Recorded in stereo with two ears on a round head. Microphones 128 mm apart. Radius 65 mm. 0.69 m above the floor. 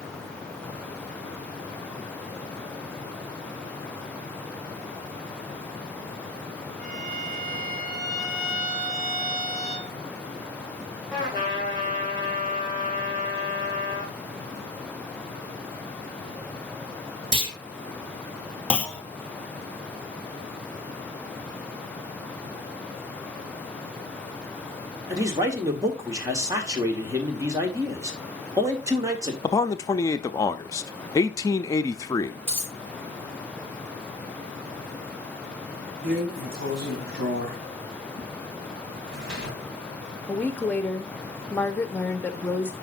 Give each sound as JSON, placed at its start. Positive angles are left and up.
{"t": 6.8, "sound": "a violin", "side_deg": -65, "distance_m": 4.0}
{"t": 11.1, "sound": "a trumpet", "side_deg": -30, "distance_m": 3.0}
{"t": 17.3, "sound": "a clunk", "side_deg": -40, "distance_m": 6.5}
{"t": 18.7, "sound": "a clunk", "side_deg": 10, "distance_m": 0.8}
{"t": 25.1, "sound": "a man speaking", "side_deg": -20, "distance_m": 1.4}
{"t": 29.4, "sound": "a man speaking", "side_deg": 25, "distance_m": 0.6}
{"t": 32.5, "sound": "a dropped coin", "side_deg": -45, "distance_m": 5.0}
{"t": 36.0, "sound": "a drawer", "side_deg": -85, "distance_m": 3.0}
{"t": 40.3, "sound": "a woman speaking", "side_deg": 10, "distance_m": 1.0}